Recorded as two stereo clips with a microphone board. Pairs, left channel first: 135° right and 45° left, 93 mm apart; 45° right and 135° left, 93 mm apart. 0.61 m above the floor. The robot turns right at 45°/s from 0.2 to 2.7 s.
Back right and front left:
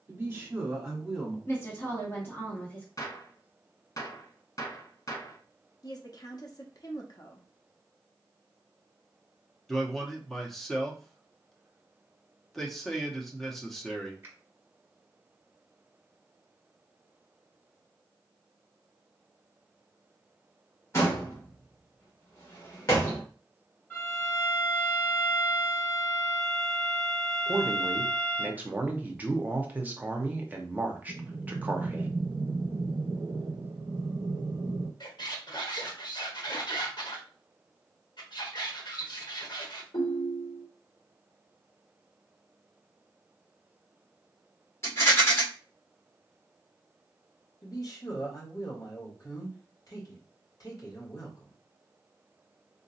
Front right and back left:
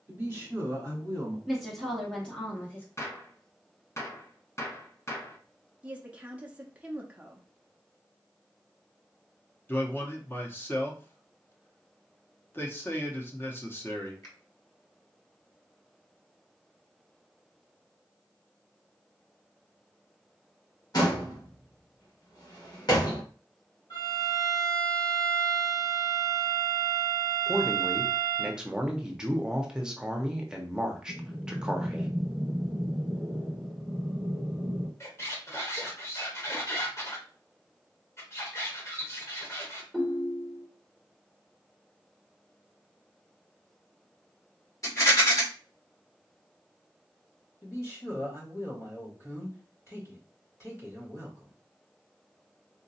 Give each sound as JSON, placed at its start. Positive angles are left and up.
{"t": 0.1, "sound": "a man speaking", "azimuth_deg": 90, "distance_m": 1.6}
{"t": 1.5, "sound": "a woman speaking", "azimuth_deg": -145, "distance_m": 1.1}
{"t": 3.0, "sound": "a gunshot", "azimuth_deg": -95, "distance_m": 0.9}
{"t": 5.8, "sound": "a woman speaking", "azimuth_deg": -155, "distance_m": 0.8}
{"t": 9.7, "sound": "a man speaking", "azimuth_deg": -55, "distance_m": 0.7}
{"t": 14.2, "sound": "a finger snap", "azimuth_deg": -15, "distance_m": 1.2}
{"t": 20.9, "sound": "a door slam", "azimuth_deg": -80, "distance_m": 1.5}
{"t": 23.9, "sound": "a violin", "azimuth_deg": -70, "distance_m": 1.6}
{"t": 27.5, "sound": "a man speaking", "azimuth_deg": 70, "distance_m": 0.6}
{"t": 31.1, "sound": "breathing", "azimuth_deg": 60, "distance_m": 0.6}
{"t": 35.0, "sound": "a squeak", "azimuth_deg": -100, "distance_m": 0.9}
{"t": 39.9, "sound": "a ringtone", "azimuth_deg": -130, "distance_m": 1.3}
{"t": 44.8, "sound": "a rattle", "azimuth_deg": -85, "distance_m": 2.0}
{"t": 47.6, "sound": "a man speaking", "azimuth_deg": -95, "distance_m": 1.5}